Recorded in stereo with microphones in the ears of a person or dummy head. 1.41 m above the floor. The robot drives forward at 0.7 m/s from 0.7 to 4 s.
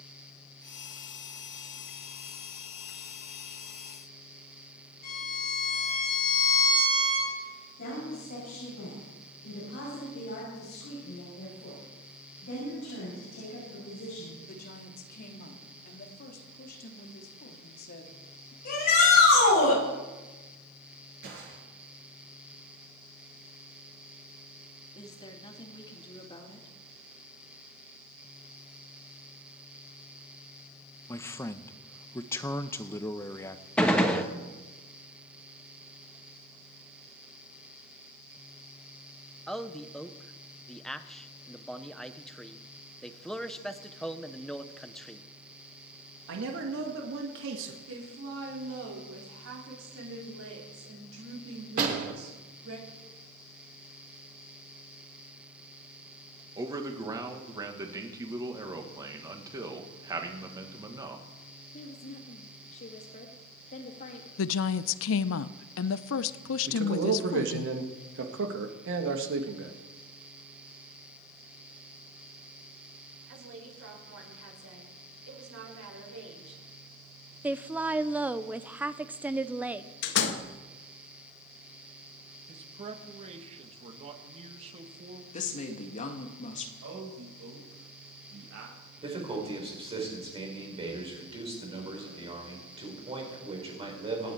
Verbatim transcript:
Down the steps she went, and deposited the ark discreetly at their foot, then returned to take up her position. The giants came up, and the first pushed him with his foot and said, "No!" Is there nothing we can do about it? My friend, return to literary activity. Oh, the oak, the ash, and the bonny ivy tree, they flourish best at home in the north country. I never know but one case of They fly low with half-extended legs and drooping wings. Re- Over the ground ran the dainty little aeroplane until, having momentum enough, "It was nothing," she whispered. Then defiant. The giants came up, and the first pushed we him with his foot. We took a little provision and a cooker and our sleeping bag. As Lady Throckmorton had said, it was not a matter of age. They fly low with half-extended legs. His preparations were not near so forward. This made the young most oh the oak, the act. Difficulty of subsistence made the invaders reduce the numbers of the army to a point at which it might live on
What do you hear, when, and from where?
5.0 s a violin: 55° left (ahead or behind), 8 m
7.8 s a woman speaking: 55° left (ahead or behind), 7.5 m
14.5 s a woman speaking: 55° left (ahead or behind), 2.5 m
18.6 s a shout: 50° left (ahead or behind), 7 m
21.2 s a gunshot: 70° right (ahead or behind), 7.5 m
24.9 s a woman speaking: 25° left (ahead or behind), 2.5 m
31.1 s a man speaking: 15° left (ahead or behind), 0.8 m
33.8 s a gunshot: 5° left (ahead or behind), 1.3 m
39.5 s a man speaking: centre (ahead or behind), 0.9 m
46.3 s a man speaking: 75° right (ahead or behind), 1.8 m
47.9 s a woman speaking: 85° right, 3 m
51.8 s a door slam: 50° right (ahead or behind), 3.5 m
56.6 s a man speaking: 20° right (ahead or behind), 1.8 m
61.7 s a woman speaking: 50° left (ahead or behind), 2.5 m
64.4 s a woman speaking: 75° left (ahead or behind), 0.6 m
66.7 s a man speaking: 65° right (ahead or behind), 1.8 m
73.3 s a woman speaking: 85° right, 5 m
77.4 s a woman speaking: 5° right (ahead or behind), 0.6 m
80.0 s a door slam: 70° left (ahead or behind), 1.6 m
82.5 s a man speaking: 35° right (ahead or behind), 1.9 m
85.3 s a woman speaking: 40° left (ahead or behind), 1.9 m
86.8 s a man speaking: 75° right (ahead or behind), 6 m
89.0 s a man speaking: 25° right (ahead or behind), 4.5 m